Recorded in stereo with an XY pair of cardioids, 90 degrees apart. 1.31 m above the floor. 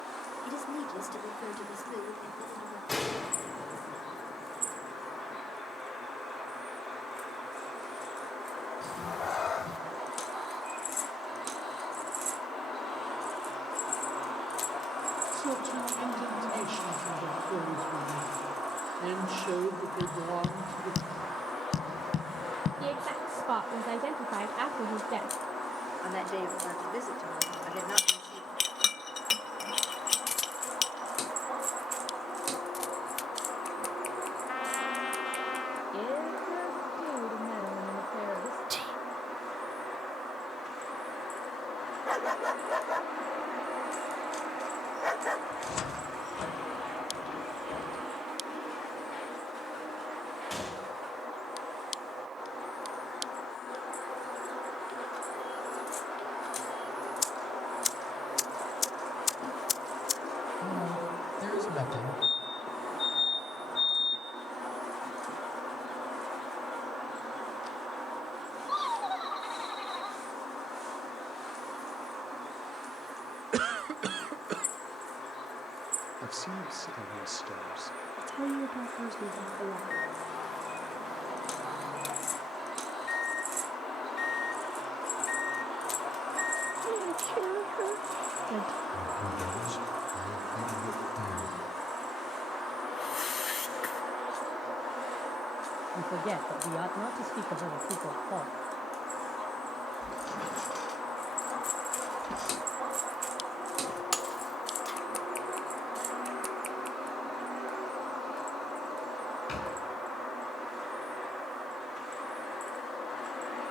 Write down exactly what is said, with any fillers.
It is needless to refer to the smooth and uninterrupted. Such an indignation from the clothes were and showed that they belonged to the... The exact spot was identified after his death. On that day of the last visit to her, I had not been seen. I've seen you sit on those stairs. I'll tell you about those reasons a lot. Did I kill her? Did who knows? I think it did. You forget that we ought not to speak of other people's fault.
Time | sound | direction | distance
0.4 | a woman speaking | 45° left | 3.5 m
2.9 | a gunshot | 20° left | 5 m
8.8 | a cat meowing | 45° left | 1.5 m
15.3 | a man speaking | 55° right | 4 m
20.0 | tapping | 65° left | 3 m
22.8 | a woman speaking | 55° right | 1.3 m
26.0 | a woman speaking | 10° left | 3.5 m
27.4 | a rattle | 35° left | 1.3 m
30.3 | a camera shutter | 30° left | 0.6 m
34.5 | a trumpet | 40° left | 0.9 m
35.9 | a woman speaking | 40° left | 1.3 m
38.7 | whispering | 50° right | 0.8 m
42.1 | a dog barking | 5° left | 2 m
45.5 | a cupboard door | 60° left | 0.5 m
50.5 | a gunshot | 10° left | 3.5 m
57.2 | ticking | 50° left | 1.0 m
60.6 | a man speaking | 30° left | 10 m
61.9 | a fire alarm | 50° left | 2.5 m
68.7 | laughter | 5° left | 0.7 m
73.5 | a cough | 65° right | 0.8 m
76.2 | a man speaking | 20° right | 1.8 m
78.2 | a woman speaking | 30° right | 2.5 m
79.9 | a microwave | 55° left | 1.9 m
86.8 | a woman speaking | 55° right | 0.6 m
88.9 | a man speaking | 30° left | 8 m
92.9 | a whoosh | 50° left | 7.5 m
96.0 | a woman speaking | 5° right | 0.8 m
100.0 | a squeak | 25° left | 6.5 m
104.1 | breaking glass | straight ahead | 1.2 m
109.5 | a thud | 60° left | 7 m